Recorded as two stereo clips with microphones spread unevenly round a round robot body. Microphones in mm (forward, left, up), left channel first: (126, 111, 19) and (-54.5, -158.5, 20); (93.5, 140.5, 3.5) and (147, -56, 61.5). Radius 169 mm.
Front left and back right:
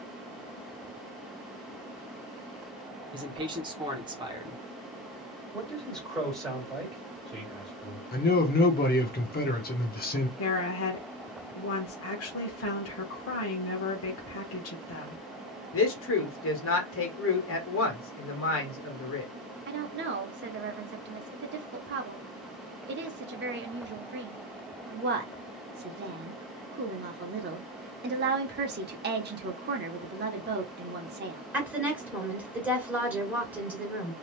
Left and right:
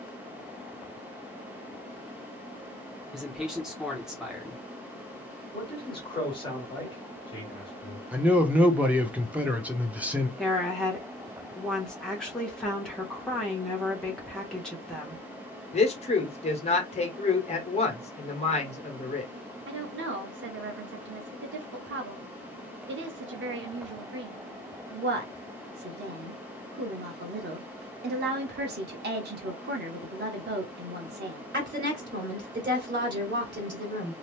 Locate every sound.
3.1 s a man speaking: 170° left, 0.8 m
5.5 s a man speaking: 145° left, 1.7 m
8.1 s a man speaking: 30° left, 1.0 m
10.4 s a woman speaking: 35° left, 1.3 m
15.7 s a man speaking: 90° left, 1.4 m
19.7 s a woman speaking: 85° right, 0.9 m
24.9 s a woman speaking: 95° right, 0.9 m
31.5 s a woman speaking: 40° right, 2 m